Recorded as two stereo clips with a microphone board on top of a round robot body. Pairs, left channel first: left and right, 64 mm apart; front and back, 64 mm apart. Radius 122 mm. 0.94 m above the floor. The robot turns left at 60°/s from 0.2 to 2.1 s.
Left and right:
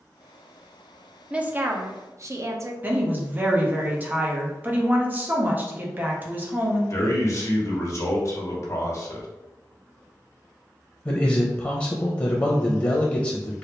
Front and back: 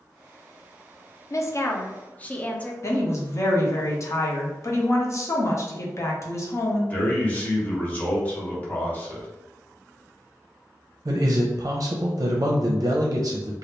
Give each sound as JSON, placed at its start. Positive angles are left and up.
{"t": 1.3, "sound": "a woman speaking", "azimuth_deg": -15, "distance_m": 0.7}
{"t": 2.8, "sound": "a woman speaking", "azimuth_deg": -30, "distance_m": 1.0}
{"t": 6.9, "sound": "a man speaking", "azimuth_deg": 60, "distance_m": 1.2}
{"t": 11.1, "sound": "a man speaking", "azimuth_deg": 155, "distance_m": 0.6}